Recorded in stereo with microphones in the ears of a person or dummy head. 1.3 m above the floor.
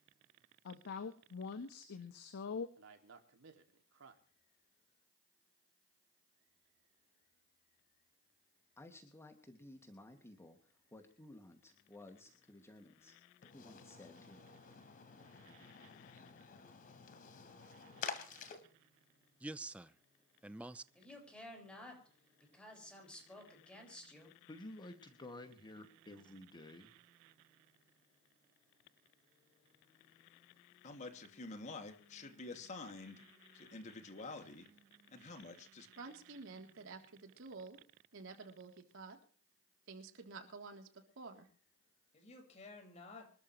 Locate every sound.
0.7 s a woman speaking: 65° left (ahead or behind), 1.2 m
2.8 s a man speaking: 80° right, 2.5 m
8.8 s a man speaking: 15° left (ahead or behind), 2.5 m
13.4 s a splash: 45° left (ahead or behind), 2 m
19.4 s a man speaking: 5° right (ahead or behind), 0.7 m
20.9 s a man speaking: 10° left (ahead or behind), 6.5 m
24.5 s a man speaking: 25° left (ahead or behind), 2 m
30.8 s a man speaking: 40° left (ahead or behind), 2.5 m
36.0 s a woman speaking: 70° right (ahead or behind), 3.5 m
42.1 s a man speaking: 40° left (ahead or behind), 6 m